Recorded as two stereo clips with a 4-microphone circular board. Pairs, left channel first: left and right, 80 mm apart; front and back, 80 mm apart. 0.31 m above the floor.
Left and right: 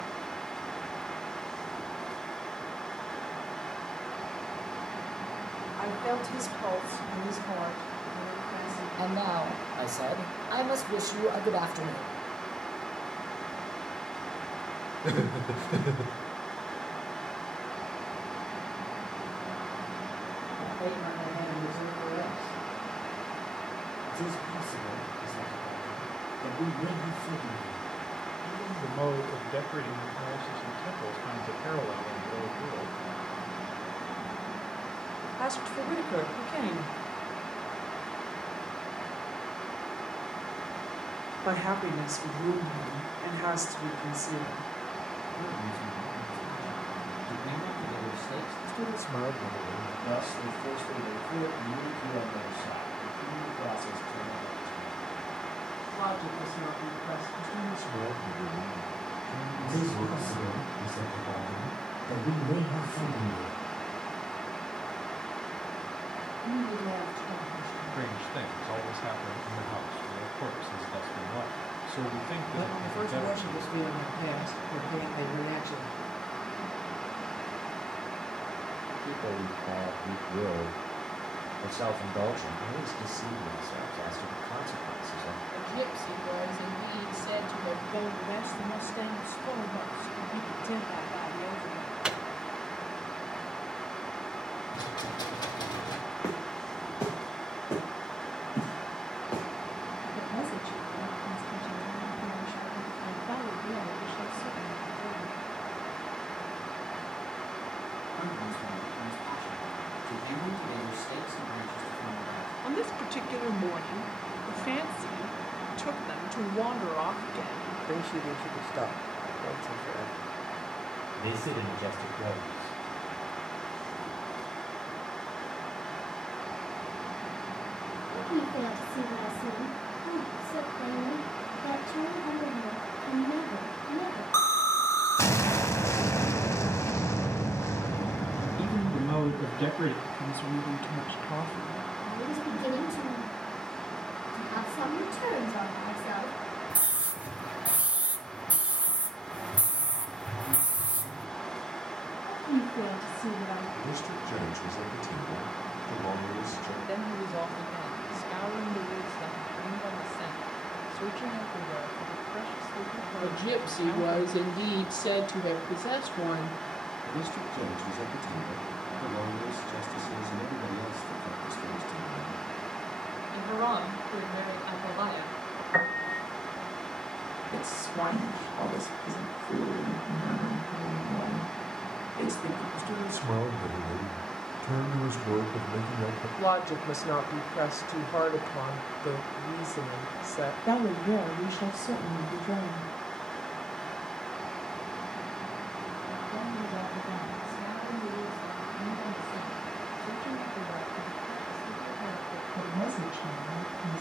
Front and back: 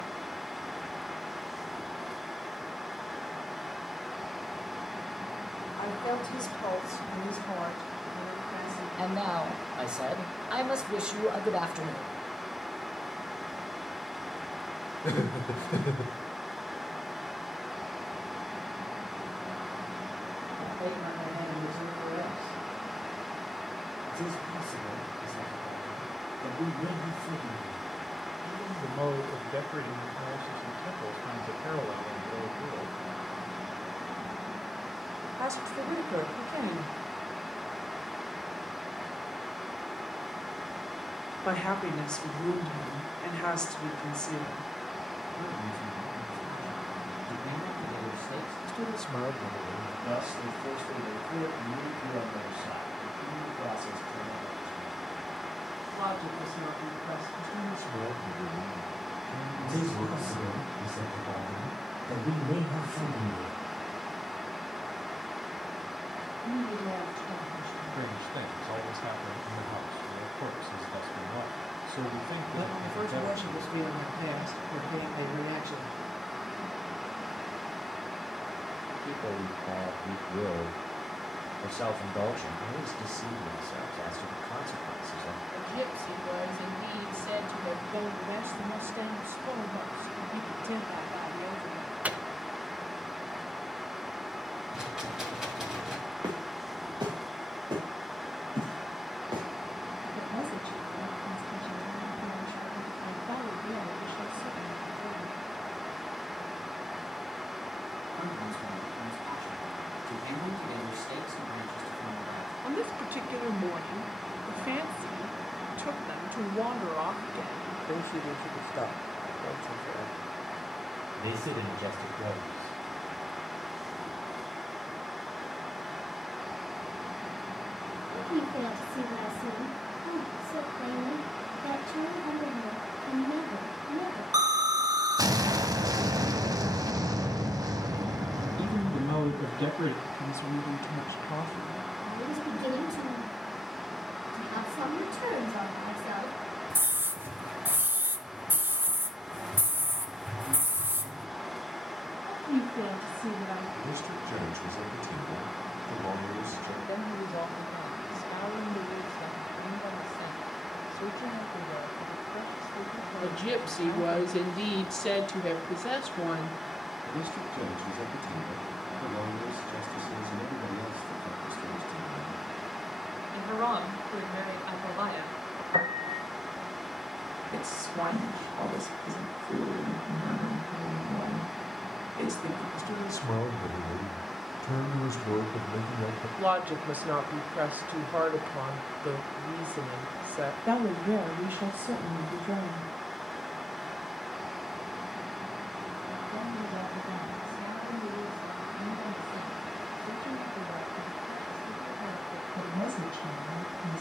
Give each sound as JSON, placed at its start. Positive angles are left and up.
{"t": 5.8, "sound": "a woman speaking", "azimuth_deg": 15, "distance_m": 2.0}
{"t": 9.0, "sound": "a man speaking", "azimuth_deg": -105, "distance_m": 1.3}
{"t": 15.0, "sound": "laughter", "azimuth_deg": -30, "distance_m": 1.4}
{"t": 20.6, "sound": "a man speaking", "azimuth_deg": 150, "distance_m": 5.0}
{"t": 24.1, "sound": "a man speaking", "azimuth_deg": 135, "distance_m": 8.0}
{"t": 28.4, "sound": "a man speaking", "azimuth_deg": 155, "distance_m": 1.5}
{"t": 35.4, "sound": "a woman speaking", "azimuth_deg": 170, "distance_m": 1.3}
{"t": 41.5, "sound": "a woman speaking", "azimuth_deg": -75, "distance_m": 1.7}
{"t": 45.4, "sound": "a man speaking", "azimuth_deg": 120, "distance_m": 7.0}
{"t": 48.6, "sound": "a man speaking", "azimuth_deg": 80, "distance_m": 1.2}
{"t": 50.0, "sound": "a man speaking", "azimuth_deg": 115, "distance_m": 4.5}
{"t": 55.9, "sound": "a woman speaking", "azimuth_deg": 140, "distance_m": 3.0}
{"t": 57.4, "sound": "a man speaking", "azimuth_deg": -135, "distance_m": 1.6}
{"t": 59.6, "sound": "a man speaking", "azimuth_deg": 115, "distance_m": 3.5}
{"t": 66.4, "sound": "a woman speaking", "azimuth_deg": -100, "distance_m": 1.9}
{"t": 68.0, "sound": "a man speaking", "azimuth_deg": -165, "distance_m": 1.8}
{"t": 72.5, "sound": "a man speaking", "azimuth_deg": 140, "distance_m": 3.5}
{"t": 78.9, "sound": "a man speaking", "azimuth_deg": -75, "distance_m": 1.2}
{"t": 85.5, "sound": "a woman speaking", "azimuth_deg": -115, "distance_m": 2.0}
{"t": 87.9, "sound": "a woman speaking", "azimuth_deg": 140, "distance_m": 1.3}
{"t": 92.0, "sound": "a microwave", "azimuth_deg": -155, "distance_m": 0.6}
{"t": 94.7, "sound": "a rattle", "azimuth_deg": 100, "distance_m": 2.0}
{"t": 96.2, "sound": "footsteps", "azimuth_deg": 145, "distance_m": 3.0}
{"t": 100.2, "sound": "a woman speaking", "azimuth_deg": 160, "distance_m": 7.0}
{"t": 103.3, "sound": "a woman speaking", "azimuth_deg": 170, "distance_m": 3.0}
{"t": 108.2, "sound": "a man speaking", "azimuth_deg": 145, "distance_m": 6.0}
{"t": 112.6, "sound": "a woman speaking", "azimuth_deg": 160, "distance_m": 0.9}
{"t": 117.9, "sound": "a man speaking", "azimuth_deg": -10, "distance_m": 1.0}
{"t": 121.2, "sound": "a man speaking", "azimuth_deg": -135, "distance_m": 1.8}
{"t": 128.1, "sound": "a woman speaking", "azimuth_deg": 130, "distance_m": 6.0}
{"t": 134.3, "sound": "an explosion", "azimuth_deg": 145, "distance_m": 0.9}
{"t": 138.6, "sound": "a man speaking", "azimuth_deg": 165, "distance_m": 8.0}
{"t": 140.0, "sound": "a woman speaking", "azimuth_deg": 35, "distance_m": 1.1}
{"t": 142.0, "sound": "a woman speaking", "azimuth_deg": 145, "distance_m": 5.5}
{"t": 146.7, "sound": "a scream", "azimuth_deg": -145, "distance_m": 1.1}
{"t": 152.2, "sound": "a woman speaking", "azimuth_deg": 120, "distance_m": 3.5}
{"t": 153.8, "sound": "a man speaking", "azimuth_deg": 130, "distance_m": 2.5}
{"t": 156.9, "sound": "a woman speaking", "azimuth_deg": 0, "distance_m": 1.1}
{"t": 163.2, "sound": "a woman speaking", "azimuth_deg": 85, "distance_m": 1.6}
{"t": 167.1, "sound": "a man speaking", "azimuth_deg": -110, "distance_m": 3.5}
{"t": 173.3, "sound": "a woman speaking", "azimuth_deg": -115, "distance_m": 3.0}
{"t": 175.7, "sound": "a piano", "azimuth_deg": -175, "distance_m": 4.0}
{"t": 177.5, "sound": "a woman speaking", "azimuth_deg": 140, "distance_m": 6.0}
{"t": 182.7, "sound": "a man speaking", "azimuth_deg": -35, "distance_m": 1.5}
{"t": 186.4, "sound": "a woman speaking", "azimuth_deg": 120, "distance_m": 1.1}
{"t": 190.7, "sound": "a woman speaking", "azimuth_deg": 125, "distance_m": 1.2}
{"t": 196.3, "sound": "a woman speaking", "azimuth_deg": 180, "distance_m": 4.5}
{"t": 202.6, "sound": "a woman speaking", "azimuth_deg": -165, "distance_m": 4.5}